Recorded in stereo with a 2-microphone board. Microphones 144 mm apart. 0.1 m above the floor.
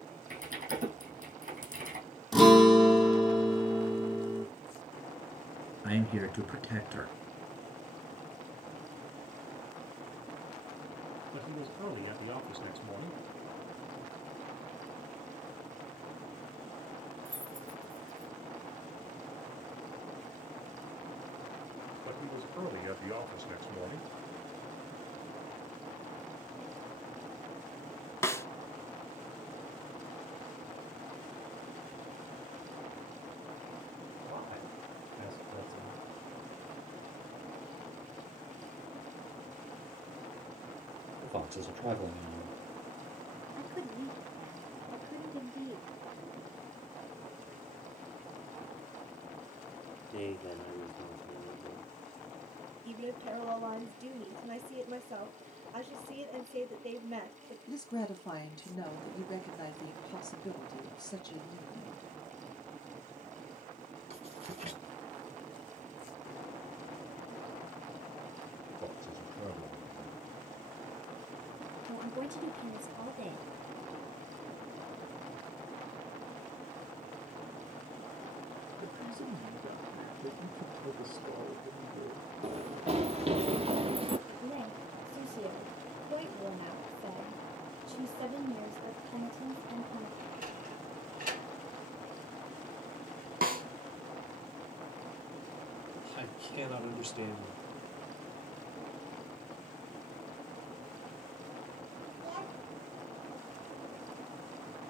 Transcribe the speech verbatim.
I am here to protect her. But he was early at the office next morning. But he was early at the office next morning. Fox is a traveling animal. I couldn't eat. I couldn't indeed. Nathan, I was not. Even if parallel lines do meet, and I see it myself, I shall see it and say that they've met. But it is gratifying to know that you recognize the impossibility of such a union. Fox is a traveling. I'm going to do penance all day. The reason you got that you can tell the story of the Nay, Susio, quite worn out, said, choose seven years of penitence and punishment. I cannot understand you.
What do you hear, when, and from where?
0.3 s typing on a keyboard: 65° right (ahead or behind), 2.5 m
2.3 s a guitar: centre (ahead or behind), 1.4 m
5.8 s a man speaking: 10° right (ahead or behind), 1.4 m
11.3 s a man speaking: 35° right (ahead or behind), 1.2 m
17.2 s keys jangling: 50° right (ahead or behind), 4 m
22.1 s a man speaking: 25° right (ahead or behind), 1.7 m
28.2 s a snare drum: 20° left (ahead or behind), 0.6 m
34.3 s a man speaking: 40° right (ahead or behind), 3.5 m
41.2 s a man speaking: 45° right (ahead or behind), 3 m
43.6 s a woman speaking: 20° right (ahead or behind), 1.1 m
50.1 s a man speaking: 55° left (ahead or behind), 2 m
52.9 s a woman speaking: 50° right (ahead or behind), 2.5 m
57.7 s a woman speaking: 30° left (ahead or behind), 1.4 m
64.1 s writing: 45° right (ahead or behind), 4 m
68.7 s a man speaking: 20° right (ahead or behind), 1.7 m
71.9 s a woman speaking: 55° right (ahead or behind), 2.5 m
78.8 s a man speaking: 60° right (ahead or behind), 3 m
82.4 s running footsteps: 45° right (ahead or behind), 1.6 m; by 84.2 s 40° right (ahead or behind), 0.6 m
84.3 s a woman speaking: 40° right (ahead or behind), 2.5 m
90.2 s a sliding door: 65° right (ahead or behind), 4 m
93.4 s a snare drum: 80° right, 1.5 m
96.0 s a man speaking: 40° right (ahead or behind), 1.9 m
102.2 s a child speaking: 35° right (ahead or behind), 1.8 m